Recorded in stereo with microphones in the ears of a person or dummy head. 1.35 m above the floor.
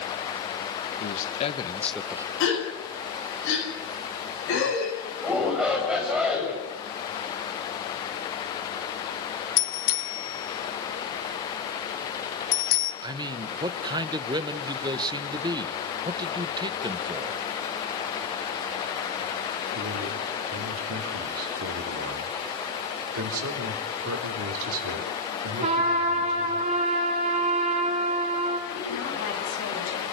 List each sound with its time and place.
1.0 s a man speaking: 50° left (ahead or behind), 1.2 m; by 2.2 s 20° right (ahead or behind), 0.9 m
2.4 s a gasp: 70° left (ahead or behind), 9.5 m
5.2 s a shout: 5° right (ahead or behind), 8 m
9.6 s a bicycle bell: 75° left (ahead or behind), 3.5 m
13.0 s a man speaking: 25° right (ahead or behind), 1.2 m
19.8 s a man speaking: 85° right, 3.5 m
25.6 s a trumpet: 40° right (ahead or behind), 3.5 m
28.7 s a woman speaking: 70° left (ahead or behind), 8.5 m